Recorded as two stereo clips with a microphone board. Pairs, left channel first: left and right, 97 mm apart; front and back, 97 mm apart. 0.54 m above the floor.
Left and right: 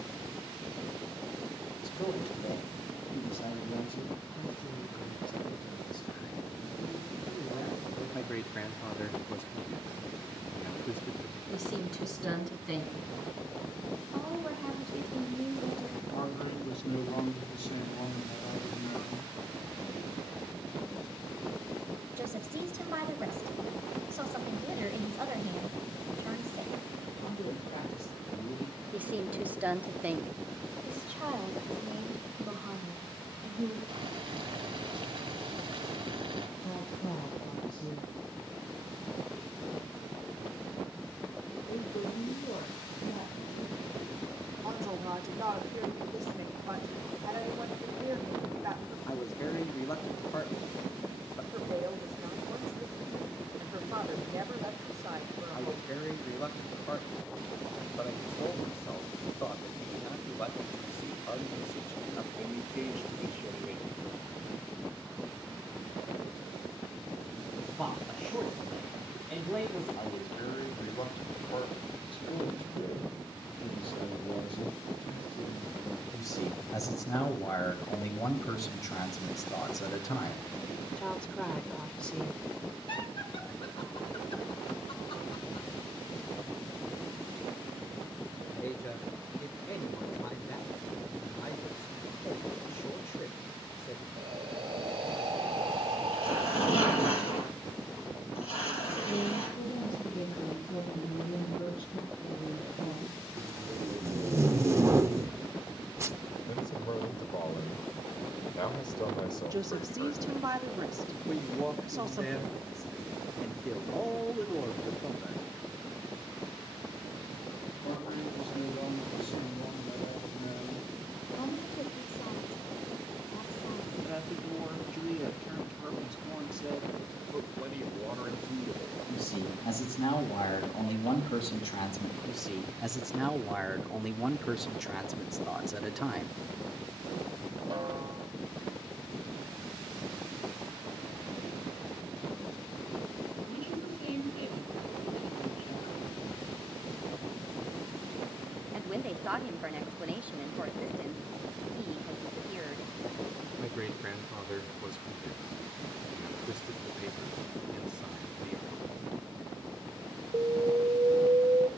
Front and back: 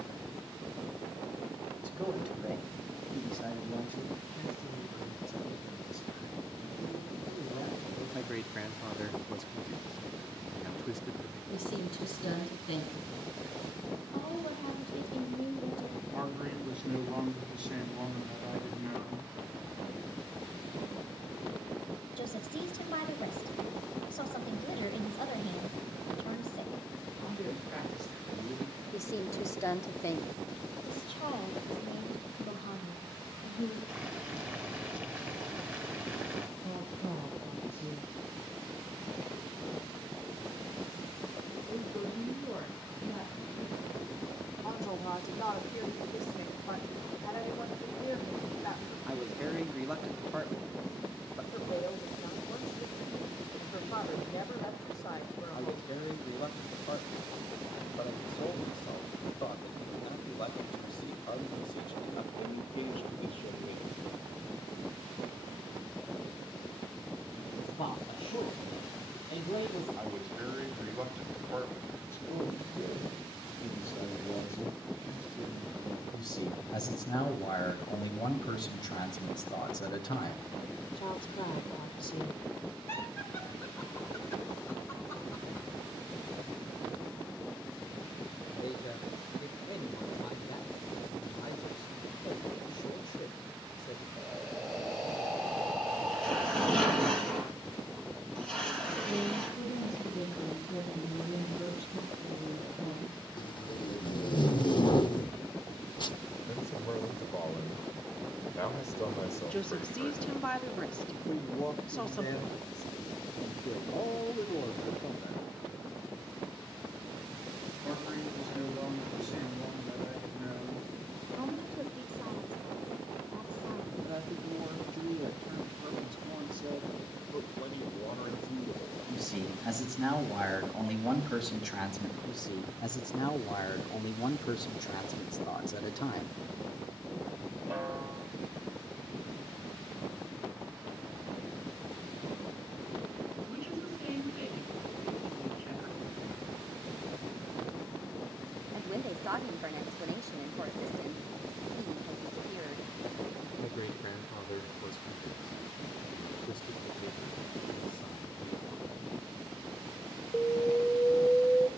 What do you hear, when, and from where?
1.8 s a man speaking: 110° left, 3.5 m; by 8.0 s 40° left, 8 m
8.1 s a man speaking: 90° left, 0.7 m
11.5 s a woman speaking: 5° left, 6 m
14.1 s a woman speaking: 5° left, 7 m
16.1 s a man speaking: 100° left, 3.5 m
22.2 s a woman speaking: 25° right, 3.5 m
27.1 s a man speaking: 85° left, 8 m
28.9 s a woman speaking: 30° right, 0.7 m
30.9 s a woman speaking: 15° right, 3 m
33.9 s boiling: 105° right, 2 m
36.6 s a woman speaking: 65° left, 2.5 m
41.7 s a woman speaking: 75° left, 7 m
44.6 s a woman speaking: 45° right, 1.7 m
49.1 s a man speaking: 100° left, 0.7 m
51.5 s a woman speaking: 45° right, 1.3 m
55.5 s a man speaking: 30° left, 2 m
62.3 s a man speaking: 5° right, 9.5 m
67.6 s a man speaking: 5° left, 4 m
70.0 s a man speaking: 105° left, 3.5 m
72.0 s a man speaking: 65° left, 8.5 m
76.1 s a man speaking: 40° left, 3.5 m
81.0 s a woman speaking: 10° left, 1.7 m
82.9 s laughter: 65° left, 5.5 m
88.5 s a man speaking: 30° left, 2 m
94.2 s breathing: 95° right, 1.9 m
96.1 s tearing paper: 80° left, 5 m
99.0 s a woman speaking: 60° left, 7.5 m
103.4 s tape being pulled: 30° right, 0.6 m
106.5 s a man speaking: 55° left, 1.7 m
109.5 s a woman speaking: 75° right, 1.0 m
111.3 s a man speaking: 5° left, 1.2 m
117.8 s a man speaking: 100° left, 7 m
121.3 s a woman speaking: 105° left, 2 m
124.0 s a woman speaking: 170° right, 0.9 m
127.3 s a man speaking: 20° right, 2 m
129.1 s a man speaking: 90° left, 3.5 m
132.2 s a man speaking: 5° right, 0.8 m
137.7 s a snare drum: 115° right, 1.4 m
143.5 s a woman speaking: 105° left, 7 m
148.7 s a woman speaking: 155° right, 0.8 m
153.6 s a man speaking: 10° right, 1.1 m
160.3 s an alarm: 70° right, 1.8 m